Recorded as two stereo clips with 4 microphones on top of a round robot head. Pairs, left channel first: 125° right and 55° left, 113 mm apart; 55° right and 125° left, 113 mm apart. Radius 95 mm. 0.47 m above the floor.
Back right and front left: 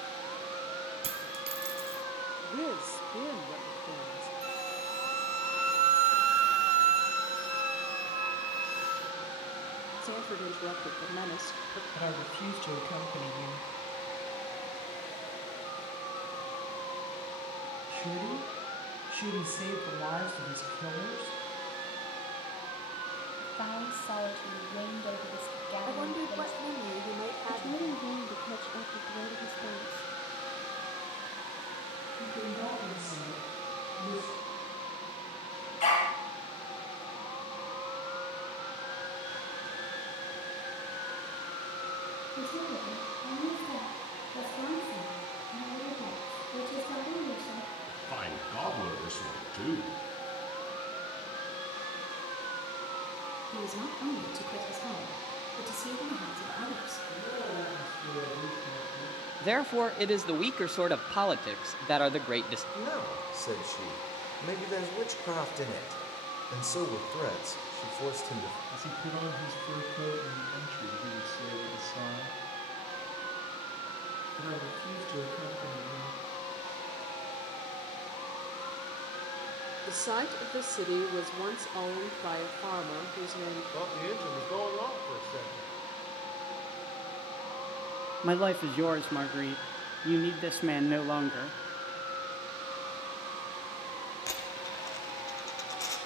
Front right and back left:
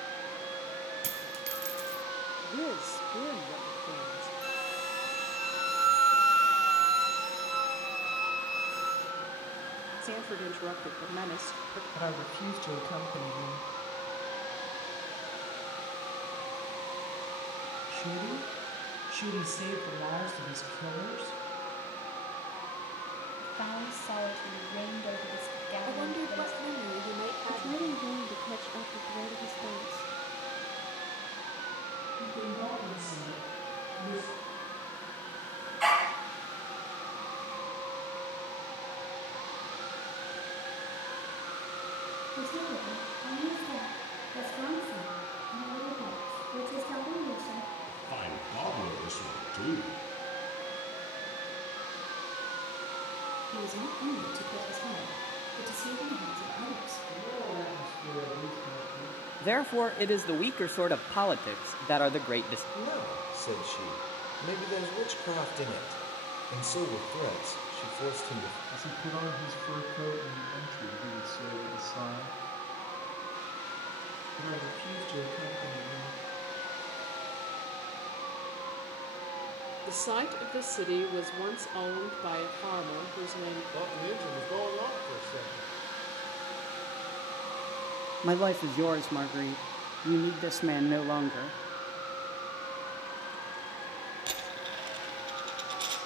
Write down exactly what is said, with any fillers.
This spin, rubber friends. Sanford interrupted the menace. But I refuse to accompany you. Trudy? Should we save the lives of his killers? Profound solitude reigned over this gathering. I wondered what memory you might have. It's not in vain to catch up the thread of his thoughts. You can walk inside with Presumably, on his death, the strong sun, and the little which is seldom lucid. Fine cobbler, this one, too. He was not only to cut his head, but to save the lives of others. Therefore, it is the weaker sort of politics that are the great dis- No, said she. Maybe there's witchcraft in it. And so with threats, she forced him to... As he put on his fur coat in the entry, he would say with a sigh, but I refuse to accompany him. The site of the city was once owned by a farmer whose name... Thought the engine was going off for a second. My life is yours, Marguerite. You need this man no longer.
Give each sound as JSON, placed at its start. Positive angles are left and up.
{"t": 1.0, "sound": "a dropped coin", "azimuth_deg": 95, "distance_m": 2.0}
{"t": 2.4, "sound": "a woman speaking", "azimuth_deg": -5, "distance_m": 1.0}
{"t": 4.4, "sound": "a flute", "azimuth_deg": 35, "distance_m": 3.0}
{"t": 10.0, "sound": "a woman speaking", "azimuth_deg": -175, "distance_m": 1.4}
{"t": 11.9, "sound": "a woman speaking", "azimuth_deg": -110, "distance_m": 2.5}
{"t": 17.9, "sound": "a woman speaking", "azimuth_deg": 130, "distance_m": 4.0}
{"t": 23.4, "sound": "a woman speaking", "azimuth_deg": -80, "distance_m": 3.0}
{"t": 25.9, "sound": "a woman speaking", "azimuth_deg": 105, "distance_m": 1.8}
{"t": 27.5, "sound": "a woman speaking", "azimuth_deg": -150, "distance_m": 1.1}
{"t": 32.2, "sound": "a woman speaking", "azimuth_deg": 125, "distance_m": 9.5}
{"t": 35.8, "sound": "a dog barking", "azimuth_deg": -150, "distance_m": 6.5}
{"t": 42.4, "sound": "a woman speaking", "azimuth_deg": -170, "distance_m": 9.5}
{"t": 47.9, "sound": "a man speaking", "azimuth_deg": -40, "distance_m": 5.5}
{"t": 53.5, "sound": "a woman speaking", "azimuth_deg": 145, "distance_m": 7.0}
{"t": 57.1, "sound": "a man speaking", "azimuth_deg": -150, "distance_m": 9.5}
{"t": 59.4, "sound": "a man speaking", "azimuth_deg": -15, "distance_m": 0.7}
{"t": 62.7, "sound": "a man speaking", "azimuth_deg": -60, "distance_m": 2.5}
{"t": 68.7, "sound": "a man speaking", "azimuth_deg": 65, "distance_m": 4.0}
{"t": 74.4, "sound": "a woman speaking", "azimuth_deg": 110, "distance_m": 8.0}
{"t": 79.9, "sound": "a woman speaking", "azimuth_deg": 105, "distance_m": 1.6}
{"t": 83.7, "sound": "a man speaking", "azimuth_deg": 160, "distance_m": 2.0}
{"t": 88.2, "sound": "a man speaking", "azimuth_deg": 120, "distance_m": 0.9}
{"t": 94.3, "sound": "a dropped coin", "azimuth_deg": 175, "distance_m": 2.0}